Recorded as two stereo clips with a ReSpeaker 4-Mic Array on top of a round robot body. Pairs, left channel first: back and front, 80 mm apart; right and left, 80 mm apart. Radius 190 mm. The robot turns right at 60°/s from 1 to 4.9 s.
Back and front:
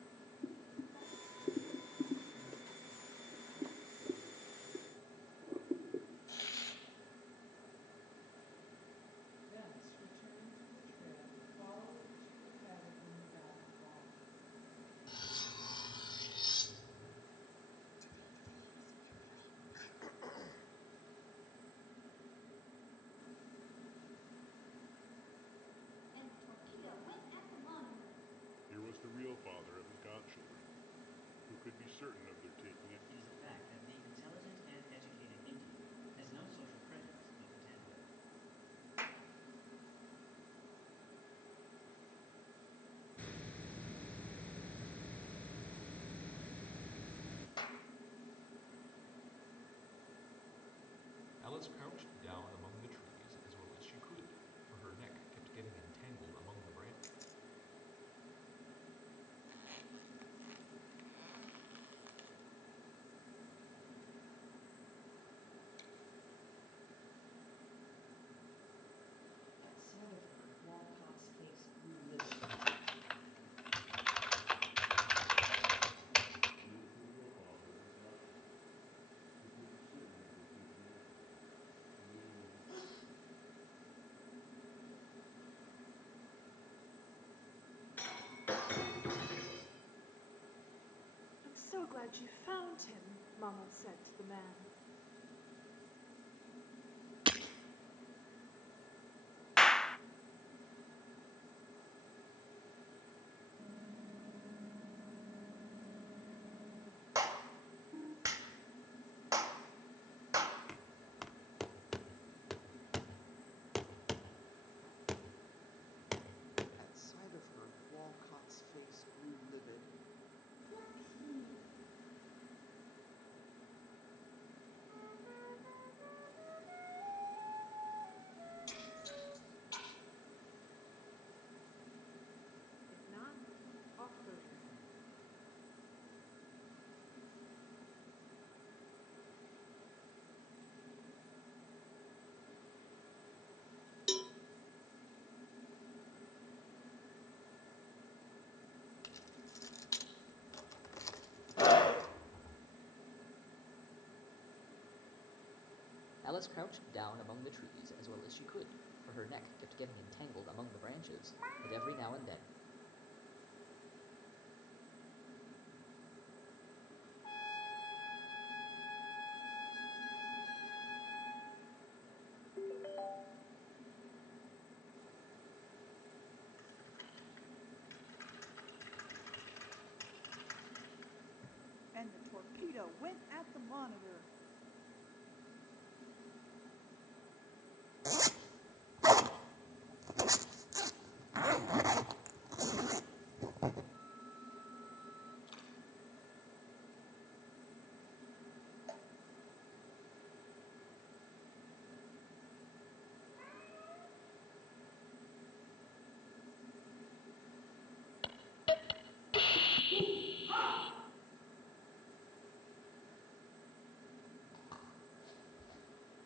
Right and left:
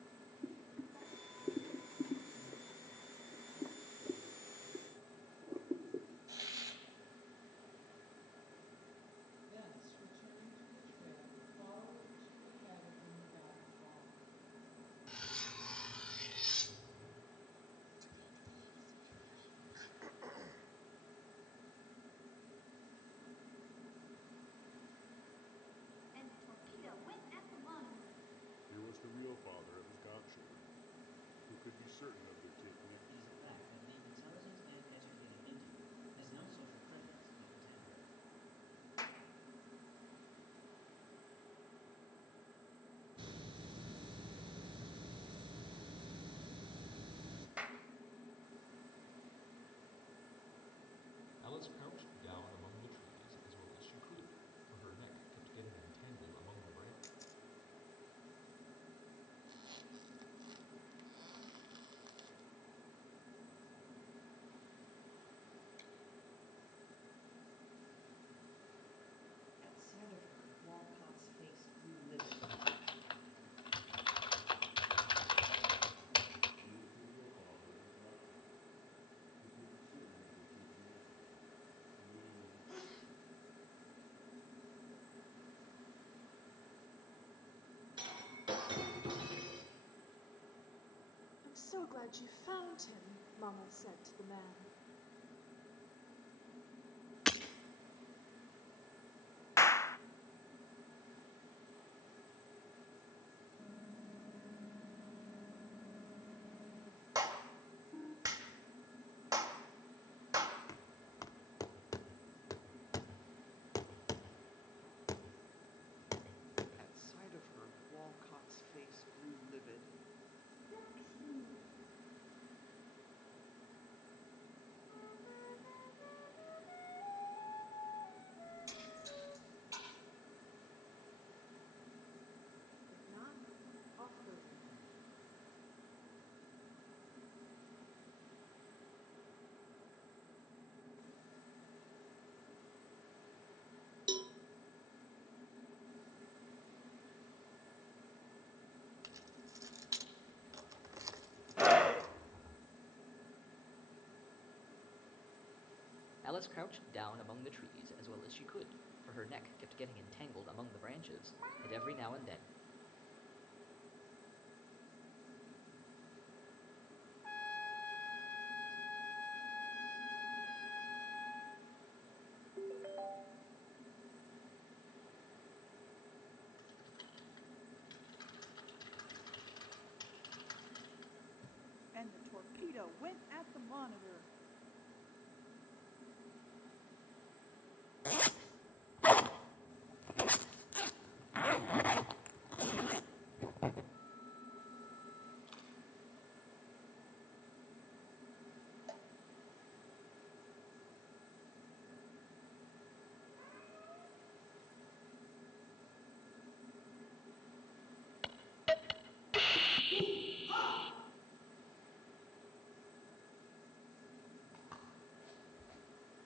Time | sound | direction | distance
0.4 | boiling | 170° left | 1.3 m
6.3 | a hiss | 135° left | 2.5 m
9.5 | a woman speaking | 125° left | 9.5 m
15.1 | cutlery clinking | 170° right | 1.0 m
18.0 | whispering | 130° left | 3.5 m
20.0 | throat clearing | 140° left | 0.8 m
26.1 | a woman speaking | 175° right | 6.5 m
28.7 | a man speaking | 70° right | 1.5 m
33.1 | a man speaking | 75° left | 5.5 m
39.0 | a clap | 55° right | 1.8 m
43.2 | a hiss | 110° left | 1.8 m
47.6 | a clap | 165° left | 2 m
51.4 | a man speaking | 85° right | 4.5 m
57.0 | a camera shutter | 130° right | 1.8 m
59.4 | a squeak | 65° left | 1.1 m
65.8 | chewing | 140° left | 3 m
69.6 | a woman speaking | straight behind | 10 m
72.2 | typing on a keyboard | 100° right | 0.9 m
76.6 | a man speaking | 130° left | 8 m
82.7 | a sneeze | 175° right | 5 m
88.0 | breaking glass | 115° left | 5.5 m
91.4 | a woman speaking | 120° right | 2 m
97.3 | breaking glass | 5° right | 0.9 m
99.6 | a clap | 100° right | 0.6 m
103.6 | typing on a keyboard | 20° right | 1.5 m
107.2 | a clap | 50° left | 2.5 m
110.7 | knocking | 90° right | 1.3 m
116.8 | a woman speaking | 165° right | 1.9 m
120.6 | a child speaking | 170° right | 8 m
124.9 | a flute | 50° right | 0.7 m
128.4 | a splash | 140° left | 6 m
132.9 | a woman speaking | 120° left | 2.5 m
144.1 | a cowbell | 85° left | 0.6 m
149.0 | keys jangling | 135° left | 1.2 m
151.6 | a scream | 165° left | 2.5 m
156.2 | a man speaking | 165° right | 1.8 m
161.4 | a cat meowing | 70° left | 1.4 m
167.2 | a trumpet | 165° right | 3.5 m
172.6 | a ringtone | 135° left | 0.9 m
176.6 | typing on a keyboard | 125° right | 4 m
181.9 | a woman speaking | 40° left | 1.3 m
188.1 | a zipper | 25° right | 1.0 m
193.9 | a flute | 75° right | 2 m
195.5 | a dropped coin | 170° right | 4 m
198.9 | dripping | 50° left | 1.7 m
203.3 | a cat meowing | 100° left | 6 m
208.2 | a hiss | straight behind | 1.0 m
209.9 | a shout | 65° right | 1.7 m
214.5 | footsteps | 165° left | 8 m